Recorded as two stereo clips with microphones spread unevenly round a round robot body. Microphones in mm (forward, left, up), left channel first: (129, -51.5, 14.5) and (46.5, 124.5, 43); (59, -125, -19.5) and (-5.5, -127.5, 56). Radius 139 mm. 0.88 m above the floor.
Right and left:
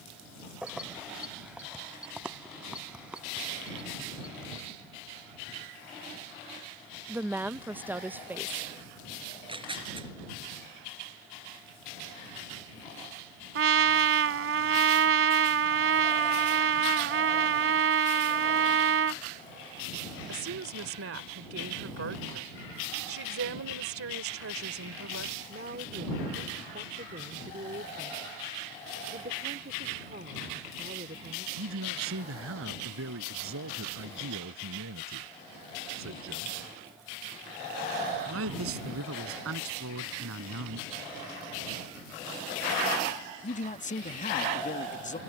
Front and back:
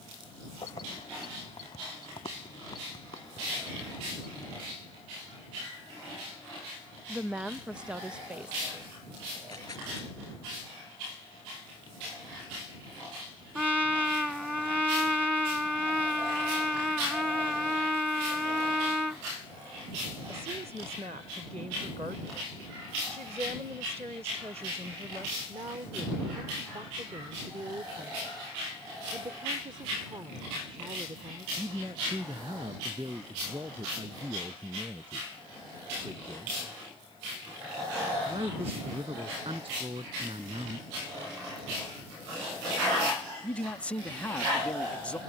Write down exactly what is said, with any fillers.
The man thrust out his face. As soon as Miss Mapp had gained her garden, she examined the mysterious treasures in her left. Now we have back again to the old house. But the Countess's power towered upon us. You do not seem to have a very exalted idea of humanity, said Joe. Why this river was unexplored and unknown? You do not seem to have a very exalted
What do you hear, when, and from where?
0.6 s keys jangling: 30° left
7.1 s a woman speaking: 30° left
9.3 s tearing paper: 50° left
13.6 s a trumpet: 130° left
20.3 s a woman speaking: 120° left
25.5 s a woman speaking: 170° left
31.6 s a man speaking: 120° left
38.3 s a man speaking: 130° left
43.4 s a man speaking: 25° right